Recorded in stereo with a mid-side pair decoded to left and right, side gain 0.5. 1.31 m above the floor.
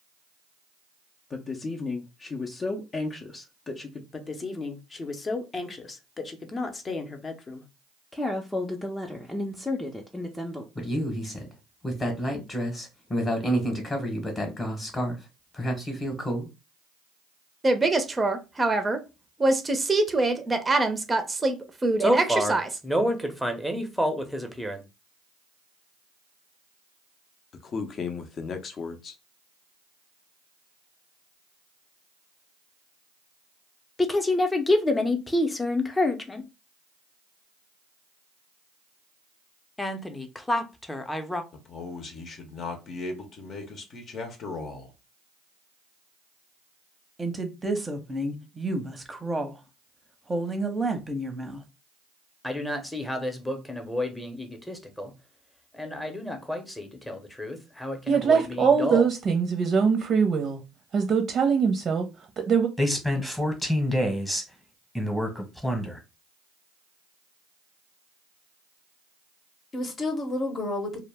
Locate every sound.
1.3 s a woman speaking: 40° left, 0.5 m
4.1 s a woman speaking: 35° left, 0.7 m
8.1 s a woman speaking: 15° left, 0.5 m
10.8 s a man speaking: 25° left, 0.9 m
17.6 s a woman speaking: 15° right, 0.5 m
22.0 s a man speaking: 5° left, 0.7 m
27.5 s a man speaking: 45° left, 0.6 m
34.0 s a woman speaking: 25° left, 0.6 m
39.8 s a woman speaking: 15° left, 0.6 m
41.5 s a man speaking: 50° left, 0.7 m
47.2 s a woman speaking: 15° right, 0.7 m
52.4 s a man speaking: 10° left, 0.8 m
58.1 s a woman speaking: 45° right, 0.6 m
62.8 s a man speaking: 10° left, 1.0 m
69.7 s a woman speaking: 40° left, 0.8 m